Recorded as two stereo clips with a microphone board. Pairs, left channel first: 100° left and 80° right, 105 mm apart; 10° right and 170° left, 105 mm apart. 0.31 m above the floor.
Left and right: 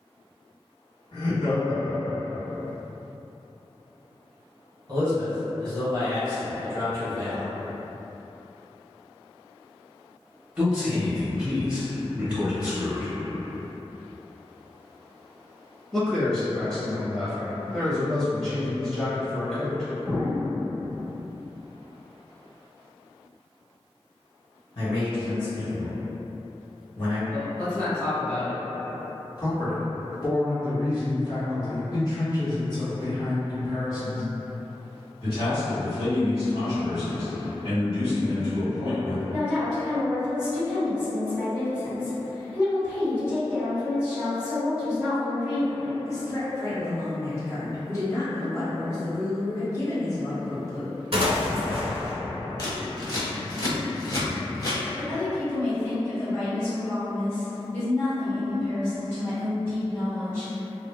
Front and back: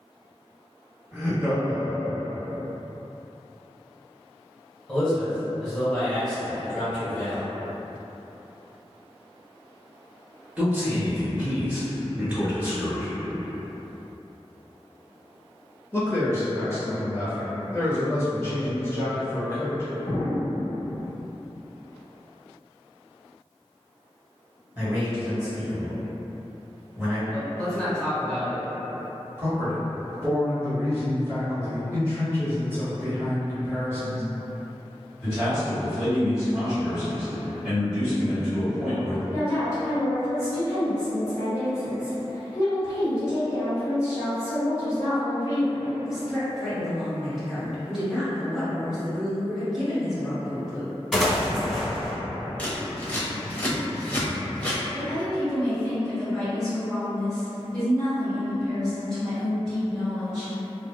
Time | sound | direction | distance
1.1 | laughter | 95° left | 1.9 m
4.9 | a man speaking | 80° right | 1.6 m
10.6 | a man speaking | 135° right | 0.8 m
15.9 | a man speaking | 20° left | 1.0 m
20.1 | an explosion | 20° right | 0.9 m
24.8 | a man speaking | 110° left | 2.0 m
27.3 | a man speaking | 60° left | 0.8 m
29.4 | a man speaking | 115° left | 1.4 m
35.2 | a man speaking | 105° left | 2.0 m
39.3 | a woman speaking | 15° right | 1.5 m
46.1 | a woman speaking | 85° left | 1.3 m
51.1 | an explosion | 100° right | 0.7 m
52.6 | scissors | 60° left | 0.7 m
55.0 | a woman speaking | 70° left | 1.6 m